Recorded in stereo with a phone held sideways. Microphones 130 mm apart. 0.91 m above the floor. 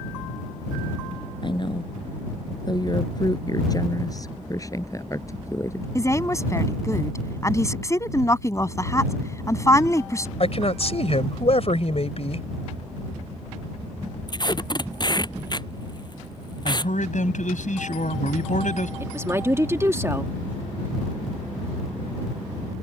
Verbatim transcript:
I know. Though you're a brute, you're generous, Grushenka articulated. His aim was fairly good, and he succeeded in knocking off the hat, and finally... Pres- I cannot see him, whoever he may be. I hurried them to the seashore, where we boarded a... It was my duty to do so.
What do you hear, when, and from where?
1.4 s a woman speaking: 40° left (ahead or behind); by 5.8 s 20° left (ahead or behind)
6.0 s a woman speaking: 25° left (ahead or behind)
10.4 s a man speaking: 50° left (ahead or behind)
14.3 s tape being pulled: 35° left (ahead or behind)
16.6 s a man speaking: 75° left (ahead or behind)
19.0 s a woman speaking: 20° right (ahead or behind)